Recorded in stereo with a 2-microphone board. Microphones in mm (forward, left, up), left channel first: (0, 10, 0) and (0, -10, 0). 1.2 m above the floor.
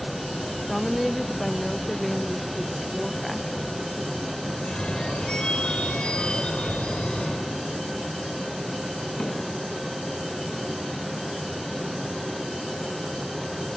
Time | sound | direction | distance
0.7 | a woman speaking | 10° left (ahead or behind) | 0.8 m
4.5 | a phone ringing | 55° left (ahead or behind) | 3.5 m
9.2 | hammering | 65° left (ahead or behind) | 6 m